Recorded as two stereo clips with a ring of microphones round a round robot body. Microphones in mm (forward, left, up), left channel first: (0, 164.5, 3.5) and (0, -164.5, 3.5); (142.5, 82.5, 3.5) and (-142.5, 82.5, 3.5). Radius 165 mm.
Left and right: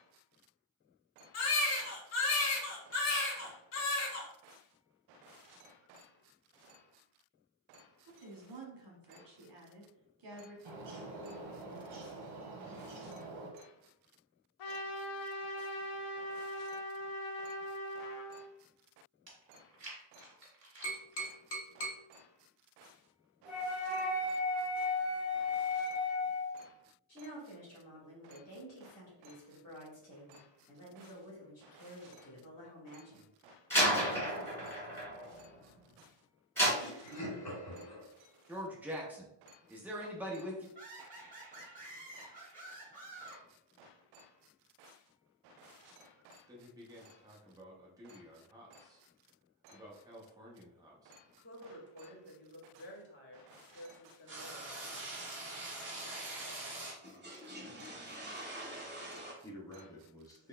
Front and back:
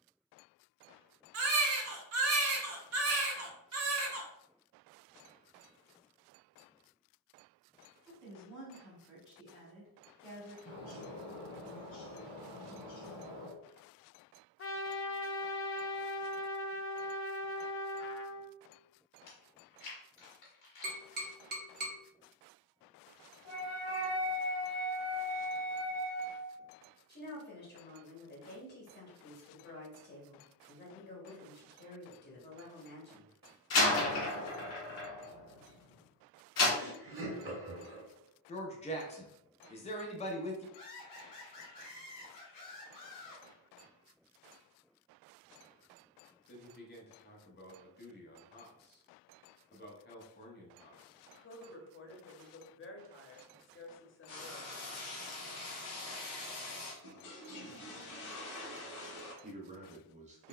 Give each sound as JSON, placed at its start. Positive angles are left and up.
{"t": 1.3, "sound": "a baby crying", "azimuth_deg": 140, "distance_m": 0.9}
{"t": 8.1, "sound": "a woman speaking", "azimuth_deg": -80, "distance_m": 1.2}
{"t": 10.7, "sound": "a bird", "azimuth_deg": -70, "distance_m": 1.2}
{"t": 14.6, "sound": "a trumpet", "azimuth_deg": 50, "distance_m": 0.7}
{"t": 19.3, "sound": "chewing", "azimuth_deg": -40, "distance_m": 1.8}
{"t": 20.8, "sound": "tapping", "azimuth_deg": 130, "distance_m": 1.4}
{"t": 23.4, "sound": "a flute", "azimuth_deg": -5, "distance_m": 1.6}
{"t": 27.1, "sound": "a woman speaking", "azimuth_deg": 35, "distance_m": 1.3}
{"t": 33.7, "sound": "a door slam", "azimuth_deg": 5, "distance_m": 1.7}
{"t": 36.8, "sound": "laughter", "azimuth_deg": 135, "distance_m": 1.7}
{"t": 38.5, "sound": "a man speaking", "azimuth_deg": -15, "distance_m": 0.6}
{"t": 40.8, "sound": "laughter", "azimuth_deg": -20, "distance_m": 1.8}
{"t": 46.5, "sound": "a man speaking", "azimuth_deg": -20, "distance_m": 0.7}
{"t": 51.4, "sound": "a woman speaking", "azimuth_deg": 40, "distance_m": 1.0}
{"t": 54.3, "sound": "frying", "azimuth_deg": -35, "distance_m": 1.2}
{"t": 57.0, "sound": "a toilet flushing", "azimuth_deg": -25, "distance_m": 1.5}
{"t": 59.4, "sound": "a man speaking", "azimuth_deg": 155, "distance_m": 0.6}